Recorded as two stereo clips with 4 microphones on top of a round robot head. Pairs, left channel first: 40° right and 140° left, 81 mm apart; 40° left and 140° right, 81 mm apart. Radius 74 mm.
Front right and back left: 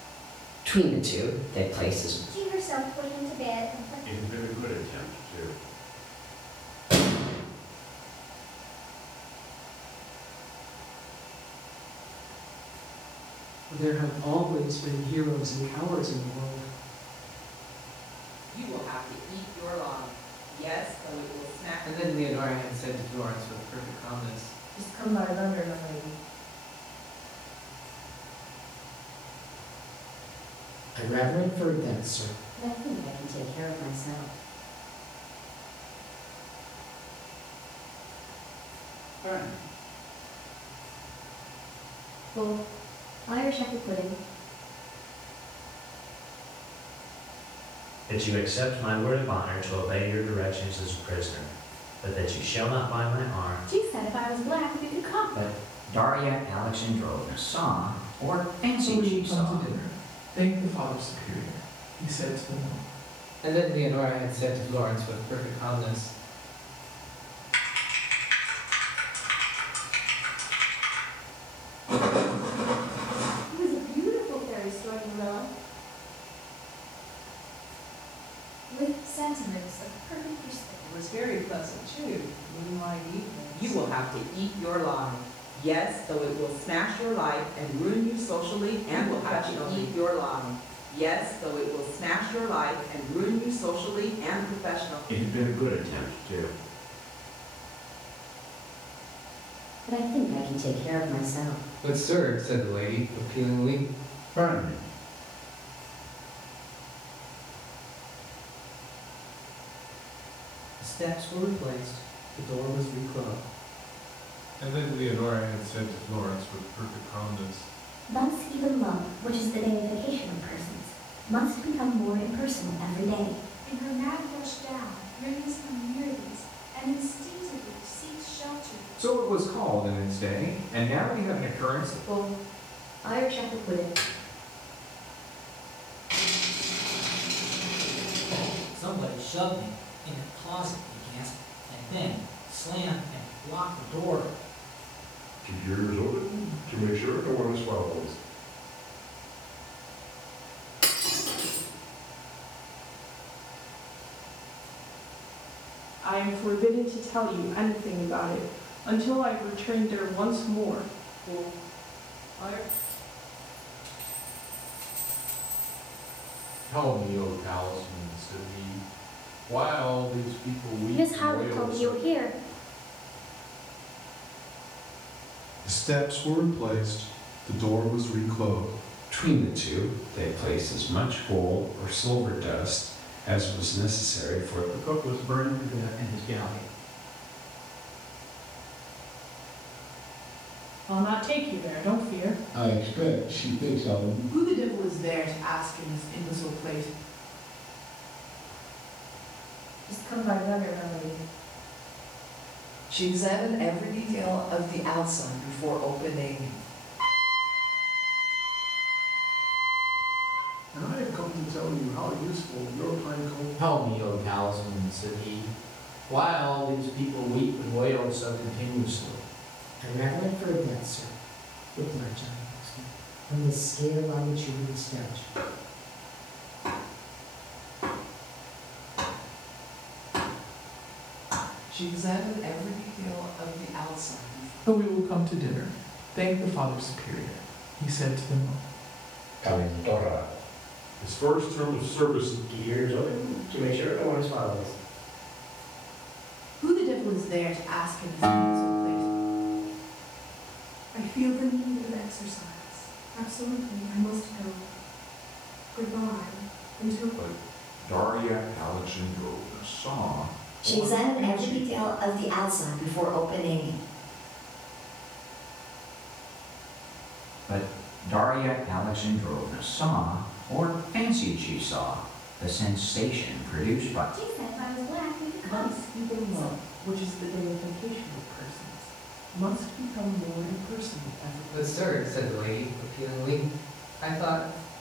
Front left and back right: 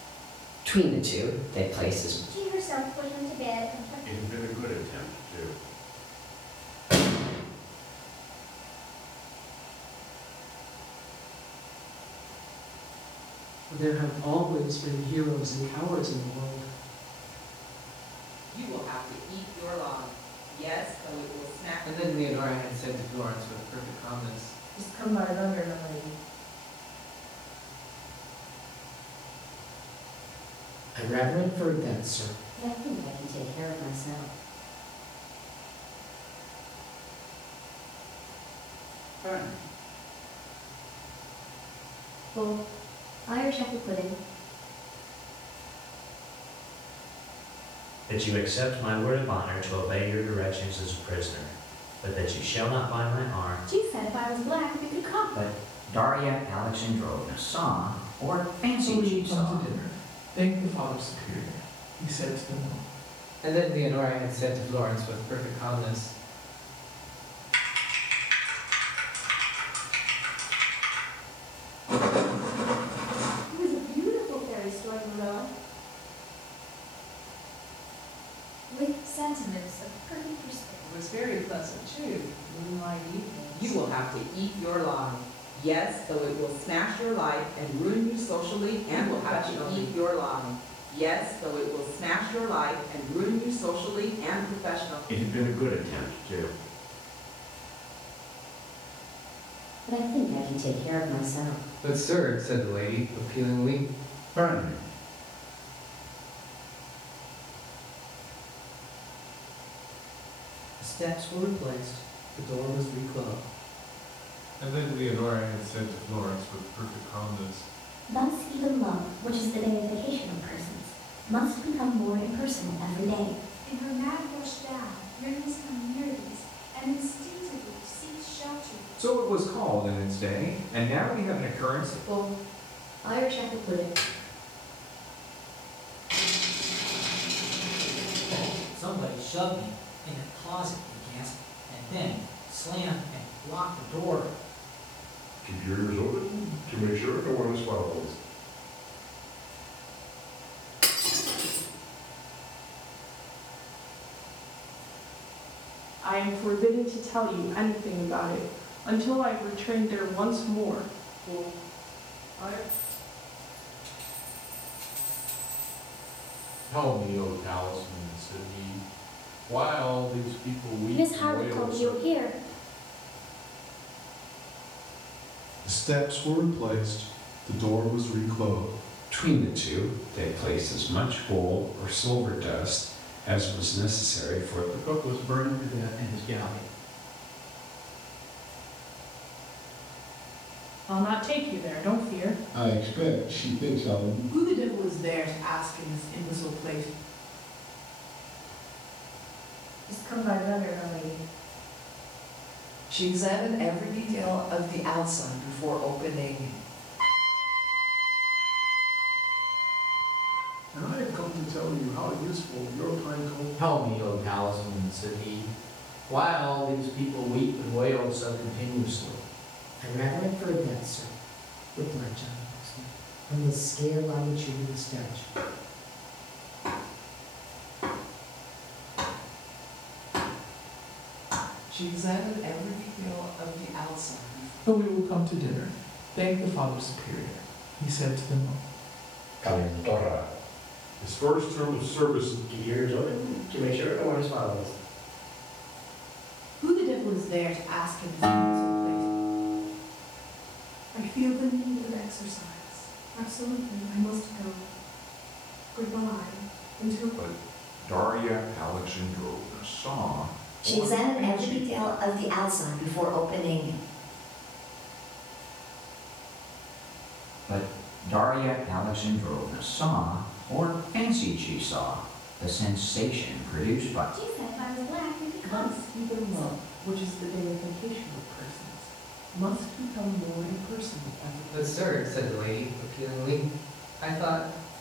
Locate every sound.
0.7 s a man speaking: 140° right, 1.2 m; by 2.2 s 65° right, 0.7 m
2.3 s a woman speaking: 125° right, 1.3 m
4.0 s a man speaking: 145° left, 0.9 m
6.9 s an explosion: 145° left, 1.1 m
13.7 s a woman speaking: 175° right, 0.7 m
18.5 s a woman speaking: 165° right, 0.9 m
21.9 s a man speaking: 130° right, 0.8 m
24.8 s a woman speaking: 145° right, 1.6 m
30.9 s a man speaking: 65° right, 0.8 m
32.6 s a woman speaking: 115° right, 0.9 m
39.2 s a man speaking: 45° right, 0.6 m
42.4 s a woman speaking: 70° right, 1.0 m
48.1 s a man speaking: 140° right, 1.5 m
53.7 s a woman speaking: 110° right, 0.9 m
55.4 s a man speaking: 150° left, 0.9 m
58.9 s a woman speaking: 155° right, 1.5 m
63.4 s a man speaking: 170° left, 0.9 m
67.5 s typing on a keyboard: 95° right, 0.5 m
71.9 s writing: 90° left, 1.0 m
73.5 s a woman speaking: 125° right, 1.0 m
78.7 s a woman speaking: 160° right, 1.0 m
80.8 s a woman speaking: 60° right, 0.9 m
83.5 s a woman speaking: 25° left, 0.5 m
88.9 s a woman speaking: 105° right, 0.9 m
95.1 s a man speaking: 115° left, 0.7 m
99.9 s a woman speaking: 40° left, 0.5 m
101.8 s a man speaking: 155° left, 0.8 m
104.3 s a man speaking: 80° right, 1.5 m
110.8 s a man speaking: 140° right, 0.9 m
114.6 s a man speaking: 80° right, 1.4 m
118.1 s a woman speaking: 115° right, 1.4 m
123.7 s a woman speaking: 140° right, 1.5 m
129.0 s a man speaking: 145° right, 0.9 m
132.1 s a woman speaking: 115° right, 0.7 m
134.0 s a snare drum: 10° right, 0.6 m
136.1 s frying: 145° right, 1.9 m
138.7 s a man speaking: 140° left, 1.2 m
145.4 s a man speaking: straight behind, 1.0 m
150.8 s breaking glass: 75° right, 1.3 m
156.0 s a woman speaking: 65° right, 1.0 m
161.3 s a woman speaking: 90° right, 0.6 m
162.7 s a dropped coin: 150° right, 1.7 m
166.7 s a man speaking: 155° right, 1.3 m
170.9 s a woman speaking: 35° left, 0.5 m
175.7 s a man speaking: 130° right, 0.5 m
179.1 s a man speaking: 160° right, 1.3 m
184.7 s a man speaking: 145° right, 1.7 m
190.9 s a woman speaking: 135° left, 0.7 m
192.5 s a man speaking: 140° right, 1.7 m
194.3 s a woman speaking: 140° right, 1.3 m
199.9 s a woman speaking: 80° right, 1.4 m
202.9 s a woman speaking: 50° right, 0.8 m
207.0 s a trumpet: straight behind, 0.9 m
210.7 s a man speaking: 100° right, 0.5 m
213.6 s a man speaking: 140° left, 1.2 m
219.8 s a man speaking: 135° left, 1.0 m
225.3 s chopping: 175° right, 1.0 m
231.7 s a woman speaking: 130° right, 0.6 m
234.7 s a woman speaking: 40° left, 0.6 m
239.4 s a man speaking: 150° left, 0.9 m
241.0 s a man speaking: 90° right, 1.0 m
242.5 s a man speaking: straight behind, 0.9 m
246.6 s a woman speaking: 125° right, 0.7 m
248.2 s a guitar: 105° right, 1.1 m
250.9 s a woman speaking: 140° right, 1.4 m
257.2 s a man speaking: 65° right, 0.7 m
260.6 s a woman speaking: 80° right, 1.2 m
267.5 s a man speaking: 145° right, 1.7 m
274.1 s a woman speaking: 160° right, 0.9 m
275.4 s a woman speaking: 175° right, 0.6 m
281.5 s a man speaking: 95° right, 1.3 m